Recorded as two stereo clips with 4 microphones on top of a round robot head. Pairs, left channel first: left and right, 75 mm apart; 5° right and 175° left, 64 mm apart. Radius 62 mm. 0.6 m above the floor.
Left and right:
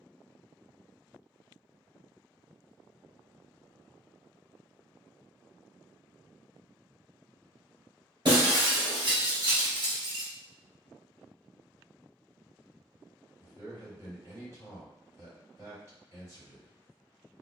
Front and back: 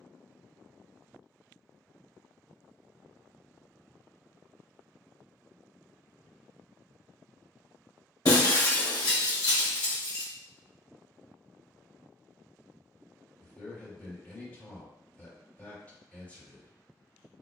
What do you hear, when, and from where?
8.2 s breaking glass: 45° right, 1.6 m
13.4 s a man speaking: 65° right, 1.7 m